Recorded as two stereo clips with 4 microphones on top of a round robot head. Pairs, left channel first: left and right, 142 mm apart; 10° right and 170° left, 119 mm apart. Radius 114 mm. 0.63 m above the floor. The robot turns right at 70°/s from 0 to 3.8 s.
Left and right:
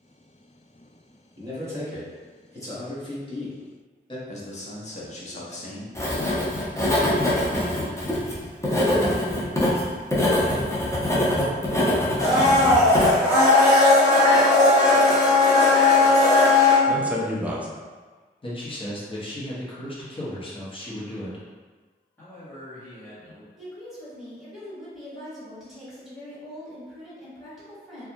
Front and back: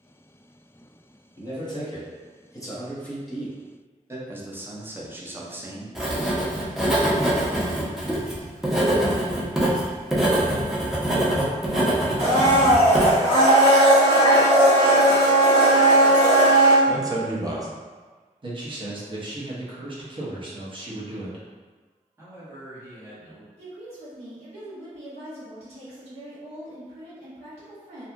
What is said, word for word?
Never take it. It's one hundred feet deep. As the sun set, she saw the same. Then she says that if she had the courage to kill herself, she would do it. However, he had no... He agrees with me. It really would be advisable to take such a very old, imprudent, and practical friend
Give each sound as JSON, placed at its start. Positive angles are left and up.
{"t": 1.4, "sound": "a man speaking", "azimuth_deg": -55, "distance_m": 1.0}
{"t": 4.3, "sound": "a man speaking", "azimuth_deg": 100, "distance_m": 0.7}
{"t": 6.0, "sound": "writing", "azimuth_deg": 90, "distance_m": 0.8}
{"t": 12.2, "sound": "a blender", "azimuth_deg": 155, "distance_m": 1.5}
{"t": 16.9, "sound": "a man speaking", "azimuth_deg": -165, "distance_m": 0.6}
{"t": 18.4, "sound": "a man speaking", "azimuth_deg": 135, "distance_m": 0.9}
{"t": 22.2, "sound": "a man speaking", "azimuth_deg": 145, "distance_m": 1.3}
{"t": 23.6, "sound": "a woman speaking", "azimuth_deg": 180, "distance_m": 1.8}